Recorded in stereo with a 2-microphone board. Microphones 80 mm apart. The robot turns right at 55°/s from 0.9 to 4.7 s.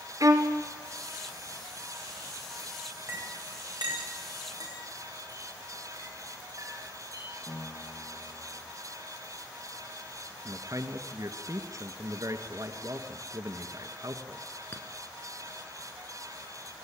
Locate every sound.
0.2 s a violin: 50° right (ahead or behind), 2 m
3.1 s a clink: 35° right (ahead or behind), 9 m; by 7.3 s 55° right (ahead or behind), 9 m
7.5 s a piano: 20° left (ahead or behind), 2.5 m
10.4 s a man speaking: 50° right (ahead or behind), 1.9 m
14.7 s a clink: 25° left (ahead or behind), 1.6 m